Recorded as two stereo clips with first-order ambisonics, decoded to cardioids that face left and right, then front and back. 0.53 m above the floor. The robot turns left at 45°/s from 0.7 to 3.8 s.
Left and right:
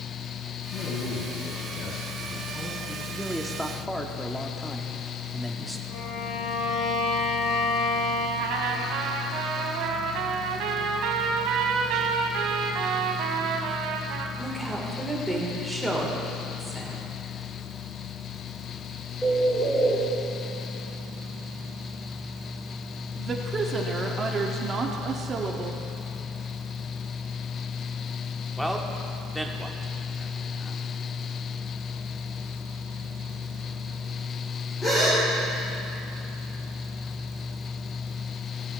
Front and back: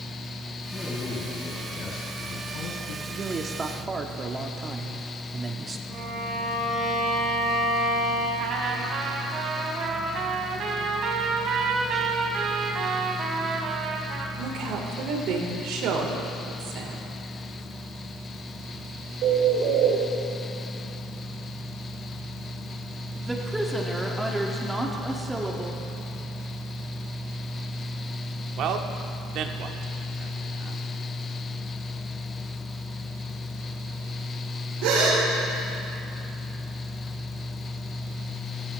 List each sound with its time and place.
0.7 s a man speaking: 90° left, 4 m; by 3.0 s 10° right, 4 m
3.1 s a man speaking: 165° right, 0.8 m; by 5.8 s 165° left, 0.8 m
5.9 s a violin: 115° left, 2.5 m
8.4 s a trumpet: 120° right, 1.5 m
14.4 s a woman speaking: 175° left, 2 m
19.2 s a bird: 175° left, 1.9 m
23.2 s a woman speaking: 105° right, 1.0 m
28.6 s a man speaking: 175° left, 0.9 m
34.8 s a gasp: 165° left, 5.5 m